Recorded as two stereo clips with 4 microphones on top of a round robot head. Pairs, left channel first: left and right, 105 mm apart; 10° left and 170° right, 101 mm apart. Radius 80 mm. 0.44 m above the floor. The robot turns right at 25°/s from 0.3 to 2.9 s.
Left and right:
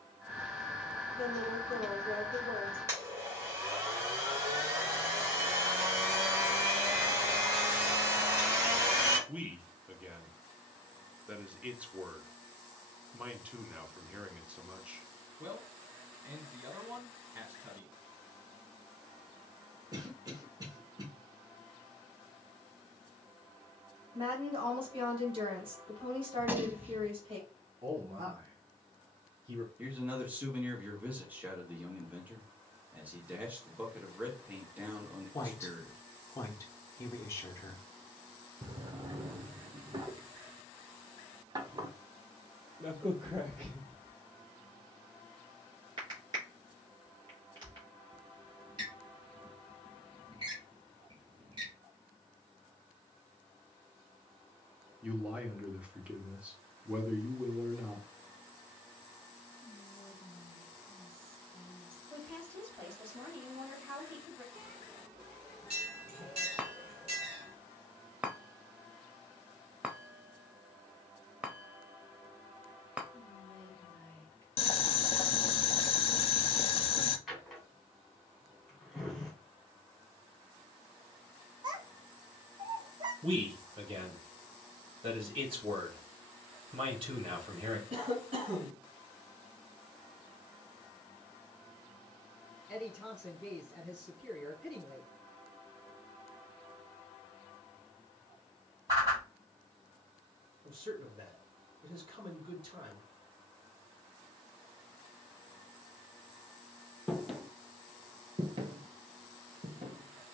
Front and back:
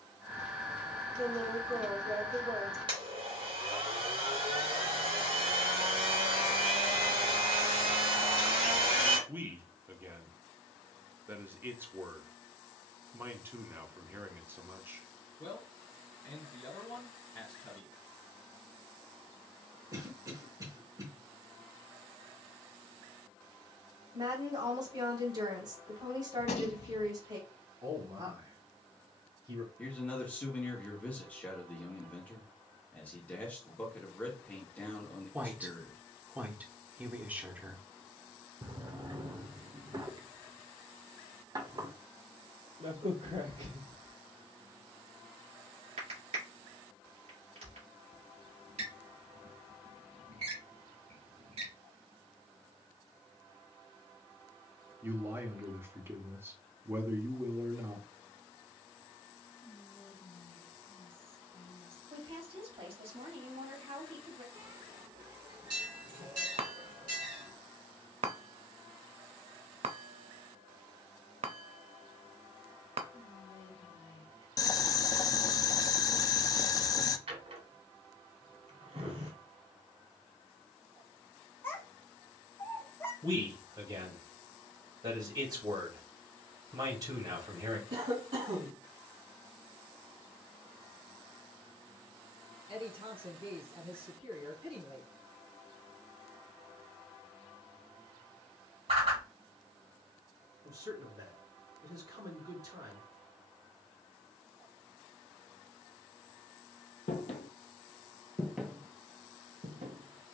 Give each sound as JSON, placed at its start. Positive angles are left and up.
{"t": 1.2, "sound": "a woman speaking", "azimuth_deg": 180, "distance_m": 3.5}
{"t": 2.9, "sound": "a blender", "azimuth_deg": -155, "distance_m": 2.5}
{"t": 9.3, "sound": "a man speaking", "azimuth_deg": -145, "distance_m": 0.8}
{"t": 15.4, "sound": "a man speaking", "azimuth_deg": -30, "distance_m": 2.0}
{"t": 19.9, "sound": "a cough", "azimuth_deg": -130, "distance_m": 1.3}
{"t": 24.1, "sound": "a woman speaking", "azimuth_deg": -120, "distance_m": 2.5}
{"t": 26.4, "sound": "a gunshot", "azimuth_deg": -20, "distance_m": 0.6}
{"t": 27.8, "sound": "a man speaking", "azimuth_deg": -125, "distance_m": 2.5}
{"t": 29.8, "sound": "a man speaking", "azimuth_deg": -40, "distance_m": 1.4}
{"t": 35.3, "sound": "a woman speaking", "azimuth_deg": 130, "distance_m": 0.9}
{"t": 38.6, "sound": "a drawer", "azimuth_deg": -130, "distance_m": 0.7}
{"t": 42.8, "sound": "a crack", "azimuth_deg": -145, "distance_m": 3.0}
{"t": 48.1, "sound": "a squeak", "azimuth_deg": -145, "distance_m": 1.5}
{"t": 55.0, "sound": "a man speaking", "azimuth_deg": -150, "distance_m": 1.1}
{"t": 59.6, "sound": "whispering", "azimuth_deg": -25, "distance_m": 1.9}
{"t": 62.1, "sound": "a woman speaking", "azimuth_deg": -155, "distance_m": 3.0}
{"t": 64.5, "sound": "a bell", "azimuth_deg": -120, "distance_m": 2.5}
{"t": 66.6, "sound": "a chime", "azimuth_deg": -170, "distance_m": 0.6}
{"t": 73.1, "sound": "whispering", "azimuth_deg": -145, "distance_m": 3.5}
{"t": 74.6, "sound": "boiling", "azimuth_deg": 60, "distance_m": 0.5}
{"t": 77.3, "sound": "a drawer", "azimuth_deg": 180, "distance_m": 1.3}
{"t": 81.6, "sound": "a child speaking", "azimuth_deg": -55, "distance_m": 1.4}
{"t": 83.2, "sound": "a man speaking", "azimuth_deg": -120, "distance_m": 2.5}
{"t": 87.9, "sound": "a cough", "azimuth_deg": -125, "distance_m": 3.0}
{"t": 92.7, "sound": "a woman speaking", "azimuth_deg": -170, "distance_m": 2.5}
{"t": 98.9, "sound": "a whoosh", "azimuth_deg": -145, "distance_m": 2.0}
{"t": 100.6, "sound": "a man speaking", "azimuth_deg": -125, "distance_m": 3.0}
{"t": 107.1, "sound": "footsteps", "azimuth_deg": 5, "distance_m": 1.0}